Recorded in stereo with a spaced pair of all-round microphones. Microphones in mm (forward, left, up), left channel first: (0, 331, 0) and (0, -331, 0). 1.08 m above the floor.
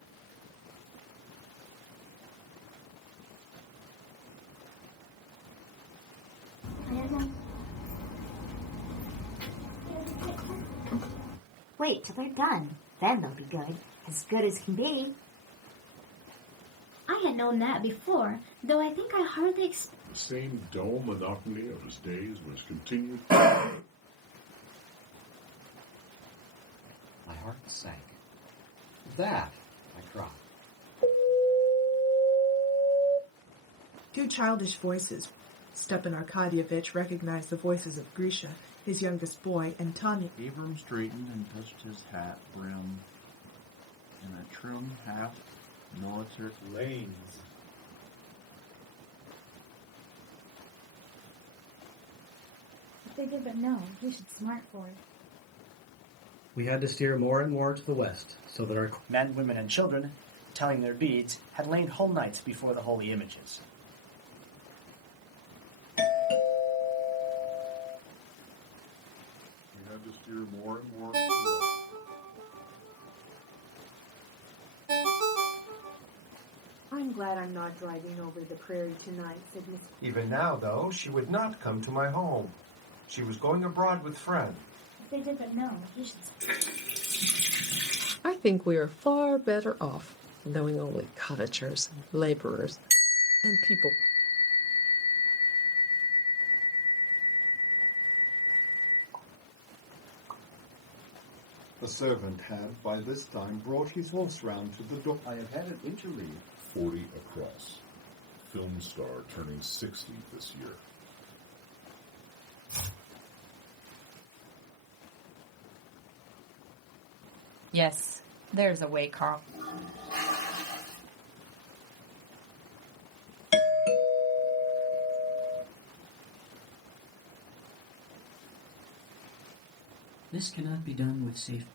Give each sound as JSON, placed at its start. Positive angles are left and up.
{"t": 6.6, "sound": "a child speaking", "side_deg": 30, "distance_m": 1.1}
{"t": 11.8, "sound": "a woman speaking", "side_deg": -5, "distance_m": 1.0}
{"t": 17.1, "sound": "a woman speaking", "side_deg": 20, "distance_m": 0.7}
{"t": 20.0, "sound": "a man speaking", "side_deg": 10, "distance_m": 3.0}
{"t": 23.3, "sound": "a scream", "side_deg": -10, "distance_m": 1.7}
{"t": 27.3, "sound": "a man speaking", "side_deg": 20, "distance_m": 2.5}
{"t": 31.0, "sound": "an alarm", "side_deg": -45, "distance_m": 0.8}
{"t": 34.1, "sound": "a woman speaking", "side_deg": 20, "distance_m": 0.8}
{"t": 40.4, "sound": "a man speaking", "side_deg": 20, "distance_m": 0.8}
{"t": 46.6, "sound": "a man speaking", "side_deg": 20, "distance_m": 3.0}
{"t": 53.0, "sound": "a woman speaking", "side_deg": -10, "distance_m": 0.7}
{"t": 56.6, "sound": "a man speaking", "side_deg": 15, "distance_m": 0.9}
{"t": 59.1, "sound": "a man speaking", "side_deg": -45, "distance_m": 0.7}
{"t": 66.0, "sound": "a doorbell", "side_deg": 10, "distance_m": 1.5}
{"t": 69.7, "sound": "a man speaking", "side_deg": 10, "distance_m": 2.5}
{"t": 71.1, "sound": "a ringtone", "side_deg": -65, "distance_m": 0.6}
{"t": 76.9, "sound": "a woman speaking", "side_deg": 0, "distance_m": 1.8}
{"t": 80.0, "sound": "a man speaking", "side_deg": -45, "distance_m": 1.3}
{"t": 85.0, "sound": "a woman speaking", "side_deg": 10, "distance_m": 2.5}
{"t": 86.4, "sound": "a running tap", "side_deg": -15, "distance_m": 1.8}
{"t": 88.2, "sound": "a woman speaking", "side_deg": 0, "distance_m": 0.5}
{"t": 92.9, "sound": "a bell", "side_deg": -20, "distance_m": 1.6}
{"t": 99.1, "sound": "a pop", "side_deg": -60, "distance_m": 0.7}
{"t": 101.8, "sound": "a man speaking", "side_deg": 20, "distance_m": 2.5}
{"t": 105.2, "sound": "a man speaking", "side_deg": -10, "distance_m": 2.5}
{"t": 106.6, "sound": "a man speaking", "side_deg": -20, "distance_m": 0.8}
{"t": 112.7, "sound": "chopping", "side_deg": -25, "distance_m": 1.0}
{"t": 117.7, "sound": "a woman speaking", "side_deg": -45, "distance_m": 0.5}
{"t": 119.5, "sound": "a toilet flushing", "side_deg": -5, "distance_m": 3.0}
{"t": 123.5, "sound": "a doorbell", "side_deg": 30, "distance_m": 0.7}
{"t": 130.3, "sound": "a man speaking", "side_deg": -5, "distance_m": 2.0}